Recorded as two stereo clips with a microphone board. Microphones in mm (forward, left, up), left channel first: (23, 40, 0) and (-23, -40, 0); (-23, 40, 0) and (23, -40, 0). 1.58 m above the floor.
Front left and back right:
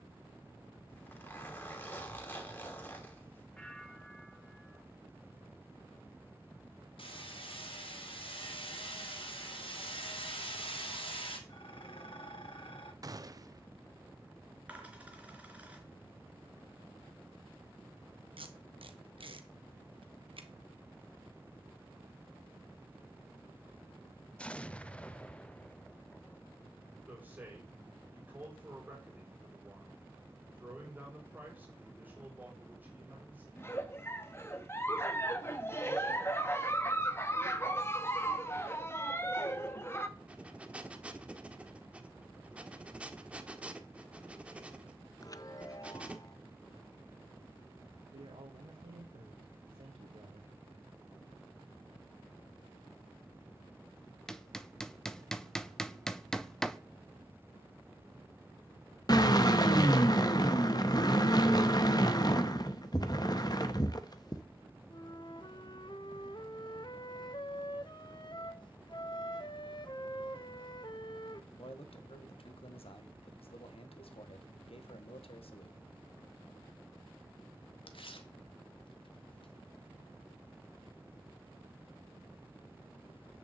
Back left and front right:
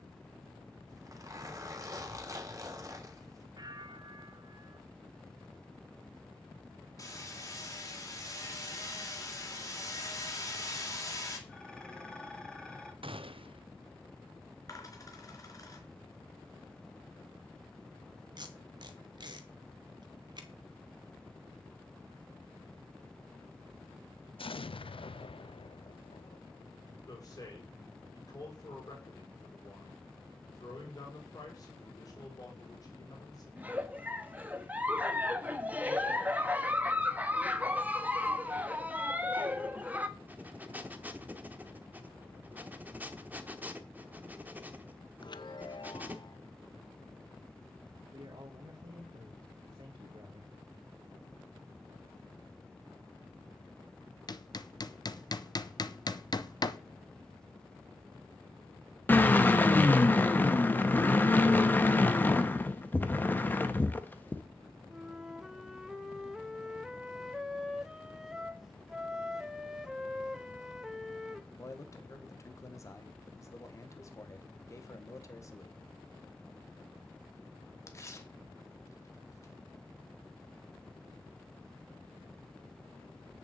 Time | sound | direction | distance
0.9 | a zipper | 5° right | 2.5 m
3.6 | a bell | 15° right | 1.3 m
7.0 | hammering | 70° left | 3 m
11.5 | dishes clattering | 40° left | 3 m
13.0 | a gunshot | 70° right | 0.7 m
14.7 | a dropped coin | 170° left | 3.5 m
18.4 | tape being pulled | 95° right | 1.3 m
24.4 | an explosion | 140° left | 0.5 m
27.1 | a man speaking | 170° left | 6.5 m
33.6 | a giggle | 5° left | 1.2 m
40.2 | breathing | 75° right | 1.2 m
45.2 | a chime | 105° left | 0.6 m
48.1 | a man speaking | 100° right | 2.5 m
54.3 | hammering | 145° left | 0.8 m
59.1 | a drill | 60° left | 1.1 m
64.9 | a flute | 25° left | 0.9 m
71.5 | a man speaking | 65° left | 1.7 m
77.9 | tearing paper | 65° left | 1.6 m